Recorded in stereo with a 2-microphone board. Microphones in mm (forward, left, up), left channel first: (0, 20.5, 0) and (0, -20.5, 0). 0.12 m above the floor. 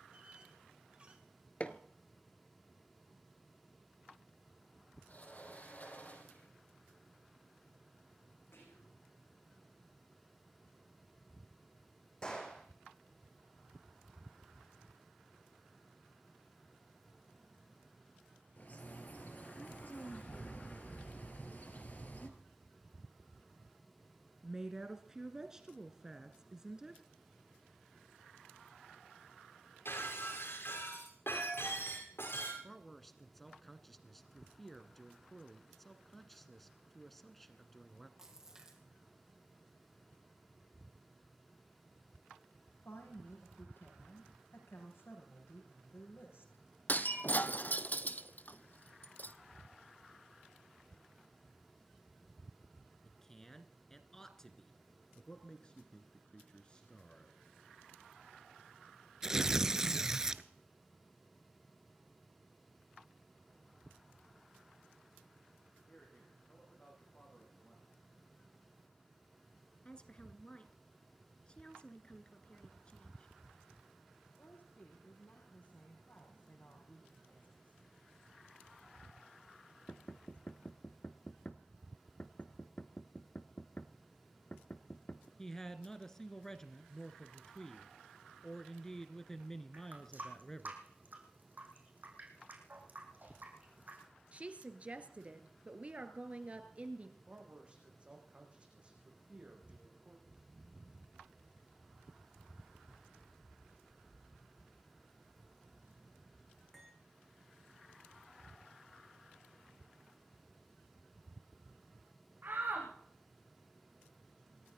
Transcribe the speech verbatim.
Made out of pure vegetable fats, isn't it? Far worse than self-consciousness through fear of doing poorly, it's self-consciousness through assumption of doing well. Find me if you can aquela saúde under list. It can and ought to be. But what makes you think the creatures starve? Here, here. Tell us about the father of the line. As for Helen White, she also had come to a period of change. Earth is not the same health in all each place. He had not a single regiment north of the Tweed, or indeed within many miles of that river. She suggested it, but we are growing up in the far worse than self-consciousness for fear of being important.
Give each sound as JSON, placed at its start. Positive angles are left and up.
{"t": 0.1, "sound": "a squeak", "side_deg": -25, "distance_m": 3.0}
{"t": 1.6, "sound": "hammering", "side_deg": 30, "distance_m": 1.2}
{"t": 5.1, "sound": "a sliding door", "side_deg": 40, "distance_m": 4.0}
{"t": 8.5, "sound": "whispering", "side_deg": 75, "distance_m": 8.5}
{"t": 12.2, "sound": "a gunshot", "side_deg": 20, "distance_m": 3.0}
{"t": 18.6, "sound": "a bird", "side_deg": 45, "distance_m": 2.5}
{"t": 24.4, "sound": "a woman speaking", "side_deg": -15, "distance_m": 1.5}
{"t": 29.9, "sound": "breaking glass", "side_deg": 70, "distance_m": 7.5}
{"t": 32.6, "sound": "a man speaking", "side_deg": 5, "distance_m": 1.4}
{"t": 38.2, "sound": "a splash", "side_deg": -15, "distance_m": 4.0}
{"t": 42.9, "sound": "a woman speaking", "side_deg": 70, "distance_m": 6.5}
{"t": 46.9, "sound": "breaking glass", "side_deg": 45, "distance_m": 0.6}
{"t": 53.0, "sound": "a man speaking", "side_deg": 10, "distance_m": 1.6}
{"t": 55.1, "sound": "a man speaking", "side_deg": 25, "distance_m": 1.6}
{"t": 59.2, "sound": "tearing paper", "side_deg": -15, "distance_m": 0.8}
{"t": 65.9, "sound": "a man speaking", "side_deg": 30, "distance_m": 10.0}
{"t": 69.8, "sound": "a woman speaking", "side_deg": 25, "distance_m": 1.4}
{"t": 74.4, "sound": "a woman speaking", "side_deg": 55, "distance_m": 5.0}
{"t": 79.9, "sound": "knocking", "side_deg": 40, "distance_m": 0.9}
{"t": 85.4, "sound": "a man speaking", "side_deg": 10, "distance_m": 1.4}
{"t": 89.7, "sound": "a running tap", "side_deg": -45, "distance_m": 4.5}
{"t": 94.3, "sound": "a woman speaking", "side_deg": -30, "distance_m": 2.5}
{"t": 97.3, "sound": "a man speaking", "side_deg": -30, "distance_m": 7.0}
{"t": 100.2, "sound": "footsteps", "side_deg": -15, "distance_m": 2.5}
{"t": 106.7, "sound": "cutlery clinking", "side_deg": 5, "distance_m": 6.0}
{"t": 112.4, "sound": "a shout", "side_deg": -65, "distance_m": 7.5}